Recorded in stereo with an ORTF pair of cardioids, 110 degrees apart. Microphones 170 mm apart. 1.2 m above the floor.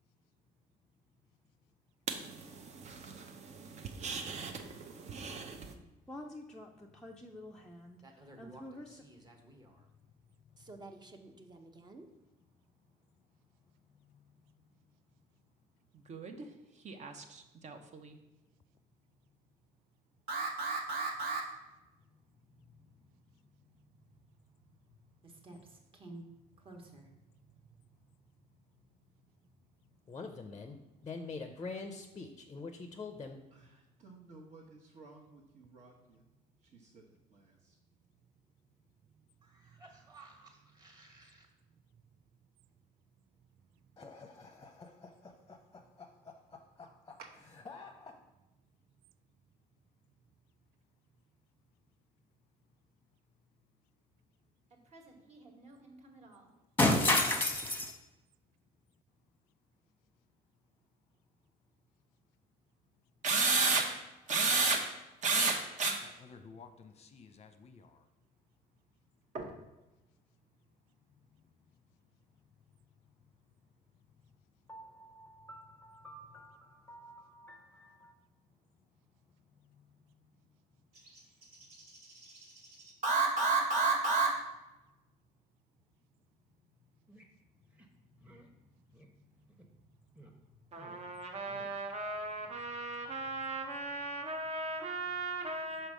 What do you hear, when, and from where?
2.1 s writing: 40° right, 0.7 m
6.1 s a woman speaking: 5° left, 0.5 m
8.0 s a man speaking: 25° right, 1.2 m
10.6 s a woman speaking: 25° right, 0.8 m
15.9 s a woman speaking: 45° right, 0.9 m
20.3 s an alarm: 60° right, 1.4 m
25.2 s a woman speaking: 35° right, 1.4 m
30.1 s a man speaking: 25° left, 0.6 m
33.5 s a man speaking: 50° right, 1.3 m
39.4 s a cough: 20° right, 1.7 m
44.0 s laughter: 25° left, 0.7 m
47.2 s a clap: 65° right, 0.9 m
54.7 s a woman speaking: 40° right, 1.7 m
56.8 s breaking glass: 15° left, 0.9 m
63.2 s a drill: 45° right, 1.1 m
66.0 s a man speaking: 40° left, 0.7 m
69.3 s knocking: 40° right, 1.0 m
74.7 s a piano: 10° left, 0.6 m
80.9 s a bird: 70° right, 2 m
83.0 s an alarm: 45° right, 1.7 m
87.1 s a squeak: 10° right, 1.0 m
90.7 s a trumpet: 40° right, 0.8 m